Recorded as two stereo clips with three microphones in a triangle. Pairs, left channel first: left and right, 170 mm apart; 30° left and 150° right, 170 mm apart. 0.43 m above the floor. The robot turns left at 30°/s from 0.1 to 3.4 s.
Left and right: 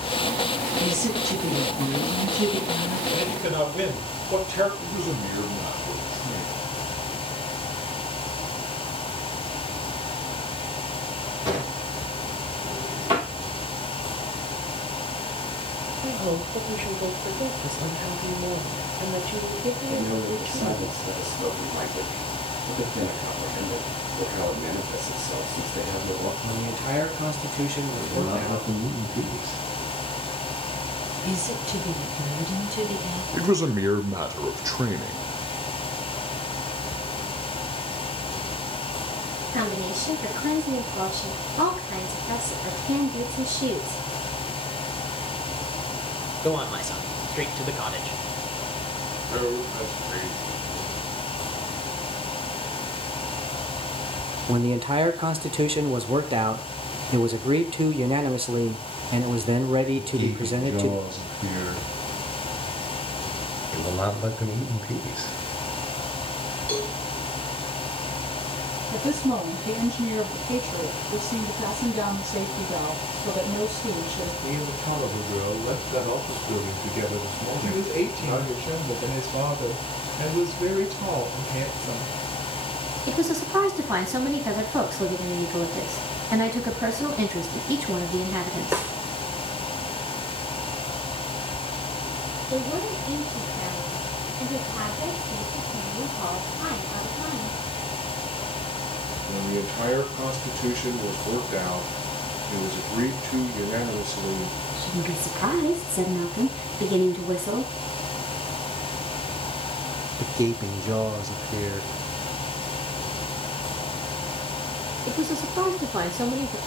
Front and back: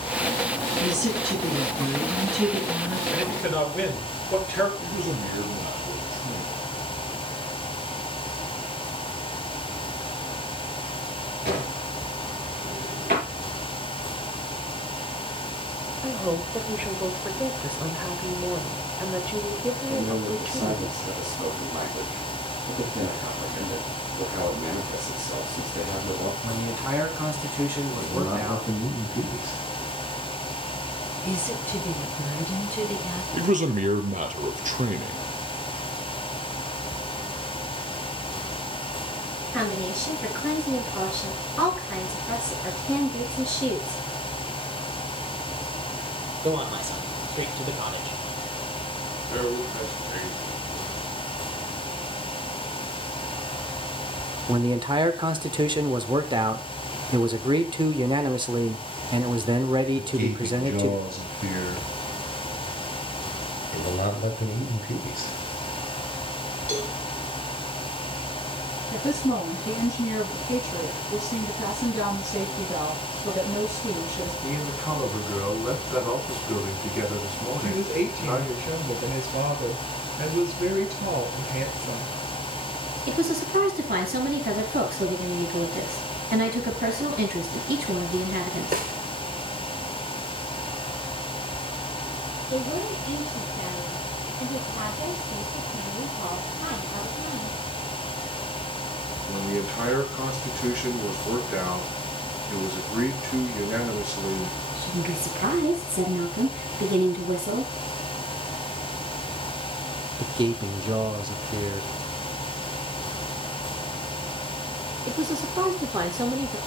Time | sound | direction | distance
0.8 | a woman speaking | 10° right | 5 m
3.1 | a man speaking | 40° right | 7.5 m
4.8 | a man speaking | 125° right | 3 m
11.4 | a drawer | 155° right | 3.5 m
16.0 | a woman speaking | 70° right | 1.6 m
19.9 | a man speaking | 85° right | 5 m
26.4 | a man speaking | 75° right | 4 m
28.0 | a man speaking | 45° right | 5 m
31.2 | a woman speaking | 45° right | 2 m
33.3 | a man speaking | 155° right | 1.1 m
39.5 | a woman speaking | 55° right | 6.5 m
46.4 | a man speaking | 175° left | 1.6 m
49.3 | a man speaking | 25° right | 3.5 m
54.5 | a man speaking | 115° right | 0.8 m
60.0 | a man speaking | 150° right | 2.5 m
63.7 | a man speaking | 10° left | 1.9 m
66.7 | a cowbell | 170° left | 1.8 m
68.9 | a woman speaking | 40° right | 6.5 m
74.4 | a man speaking | 60° right | 5 m
77.6 | a woman speaking | 135° right | 3.5 m
83.1 | a woman speaking | 160° right | 3.5 m
88.7 | a snare drum | 170° right | 0.8 m
92.5 | a woman speaking | 10° right | 5.5 m
99.3 | a man speaking | 65° right | 6 m
104.8 | a woman speaking | 145° right | 4 m
110.2 | a man speaking | 135° right | 0.9 m
115.1 | a woman speaking | 125° right | 1.1 m